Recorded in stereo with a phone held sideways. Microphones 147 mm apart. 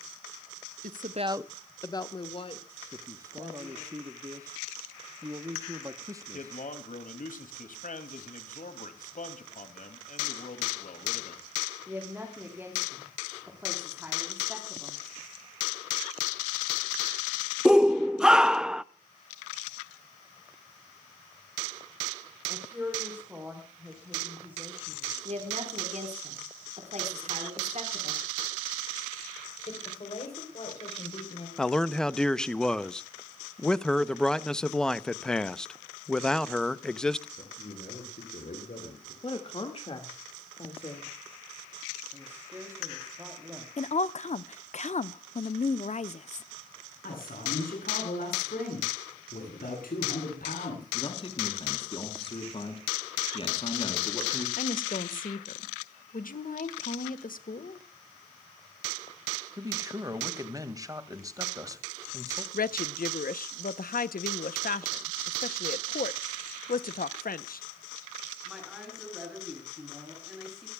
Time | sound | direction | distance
0.8 | a woman speaking | 75° right (ahead or behind) | 0.9 m
2.9 | a man speaking | 25° right (ahead or behind) | 1.0 m
6.3 | a man speaking | 70° left (ahead or behind) | 2.5 m
11.9 | a woman speaking | 10° right (ahead or behind) | 3.5 m
17.6 | a shout | 5° right (ahead or behind) | 0.5 m
22.5 | a woman speaking | 10° right (ahead or behind) | 4 m
25.2 | a woman speaking | 50° right (ahead or behind) | 4.5 m
29.6 | a woman speaking | 50° left (ahead or behind) | 3.5 m
31.6 | a man speaking | 5° left (ahead or behind) | 0.7 m
37.4 | a man speaking | 65° left (ahead or behind) | 5 m
39.2 | a woman speaking | 40° left (ahead or behind) | 2.0 m
42.1 | a woman speaking | 15° right (ahead or behind) | 3 m
43.8 | a woman speaking | 55° left (ahead or behind) | 0.6 m
47.0 | a man speaking | 85° left | 9 m
50.9 | a man speaking | 40° left (ahead or behind) | 3.5 m
54.6 | a woman speaking | 75° left (ahead or behind) | 1.5 m
59.6 | a man speaking | 25° right (ahead or behind) | 1.9 m
62.5 | a woman speaking | 85° left | 0.7 m
68.5 | a woman speaking | 5° right (ahead or behind) | 7.5 m